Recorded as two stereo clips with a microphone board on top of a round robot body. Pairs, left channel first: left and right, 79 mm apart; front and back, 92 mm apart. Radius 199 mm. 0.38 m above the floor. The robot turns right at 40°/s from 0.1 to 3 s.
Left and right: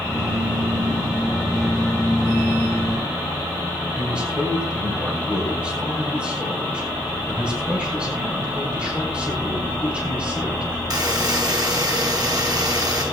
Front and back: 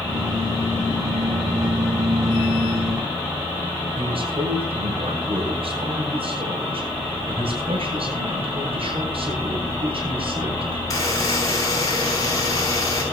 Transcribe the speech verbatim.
He was clothed in white robes fine with stars, and his fleshless hand held the sharp sickle with which he was slit.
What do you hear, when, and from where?
4.0 s a man speaking: 170° right, 6 m
10.9 s a buzzer: 55° right, 7.5 m